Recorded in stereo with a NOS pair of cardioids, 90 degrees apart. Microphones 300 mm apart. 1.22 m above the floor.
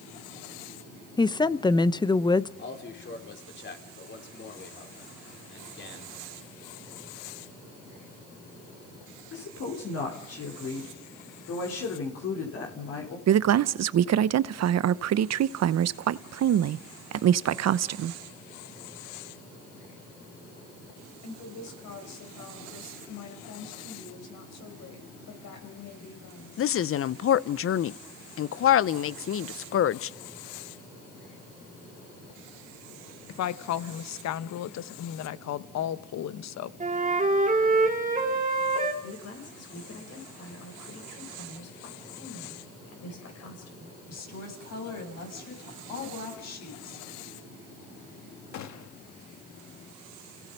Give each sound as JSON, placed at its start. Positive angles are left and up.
{"t": 1.2, "sound": "a woman speaking", "azimuth_deg": 15, "distance_m": 0.8}
{"t": 2.6, "sound": "a man speaking", "azimuth_deg": 40, "distance_m": 4.0}
{"t": 9.3, "sound": "a woman speaking", "azimuth_deg": 50, "distance_m": 4.0}
{"t": 13.3, "sound": "a woman speaking", "azimuth_deg": -60, "distance_m": 0.8}
{"t": 21.2, "sound": "a woman speaking", "azimuth_deg": 70, "distance_m": 5.5}
{"t": 26.6, "sound": "a woman speaking", "azimuth_deg": 50, "distance_m": 0.8}
{"t": 33.3, "sound": "a woman speaking", "azimuth_deg": 60, "distance_m": 1.0}
{"t": 36.8, "sound": "a flute", "azimuth_deg": -25, "distance_m": 3.0}
{"t": 39.0, "sound": "a woman speaking", "azimuth_deg": 55, "distance_m": 6.5}
{"t": 44.1, "sound": "a woman speaking", "azimuth_deg": 60, "distance_m": 8.0}
{"t": 48.5, "sound": "a gunshot", "azimuth_deg": 65, "distance_m": 1.5}